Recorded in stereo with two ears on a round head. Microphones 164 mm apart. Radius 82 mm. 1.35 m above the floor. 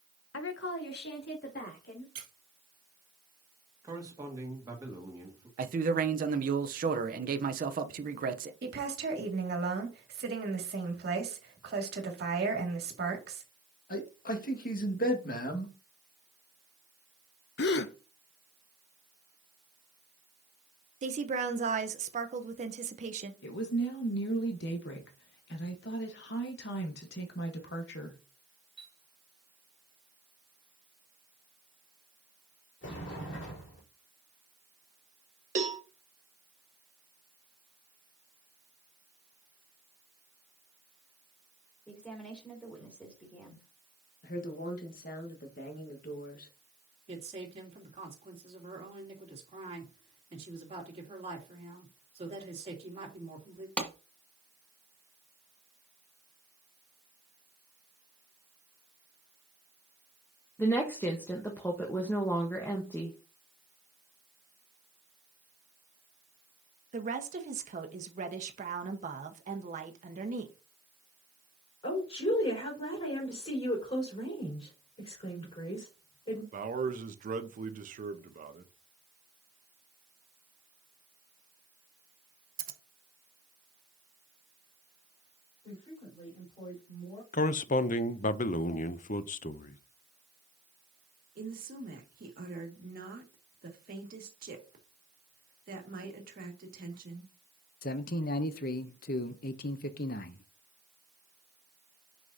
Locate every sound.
0.3 s a woman speaking: 80° left, 1.0 m; by 2.0 s 50° left (ahead or behind), 3.5 m
2.1 s a squeak: 50° right (ahead or behind), 2.0 m
3.8 s a man speaking: 20° right (ahead or behind), 1.7 m
5.6 s a man speaking: 50° right (ahead or behind), 0.7 m
8.6 s a woman speaking: 60° right (ahead or behind), 2 m
13.9 s a man speaking: 50° left (ahead or behind), 1.7 m
17.6 s a gasp: 60° left (ahead or behind), 0.6 m
21.0 s a woman speaking: 40° right (ahead or behind), 0.8 m
23.4 s a woman speaking: 65° left (ahead or behind), 1.2 m
28.8 s a chime: 5° left (ahead or behind), 2.5 m
32.8 s a sliding door: 70° left (ahead or behind), 4 m
35.5 s a cowbell: 40° right (ahead or behind), 1.6 m
41.9 s a woman speaking: 10° left (ahead or behind), 3 m
44.2 s a woman speaking: 50° left (ahead or behind), 1.5 m
47.1 s a woman speaking: 35° right (ahead or behind), 3 m
53.8 s a clap: 5° left (ahead or behind), 1.1 m
60.6 s a woman speaking: 10° left (ahead or behind), 1.1 m
66.9 s a woman speaking: 40° right (ahead or behind), 1.1 m
71.8 s a woman speaking: 35° left (ahead or behind), 4 m
76.5 s a man speaking: 45° right (ahead or behind), 0.8 m
82.6 s scissors: 50° right (ahead or behind), 0.9 m
85.6 s a woman speaking: 30° left (ahead or behind), 4 m
87.3 s a man speaking: 45° left (ahead or behind), 0.5 m
91.4 s a woman speaking: 50° right (ahead or behind), 1.9 m
97.8 s a man speaking: 50° left (ahead or behind), 0.7 m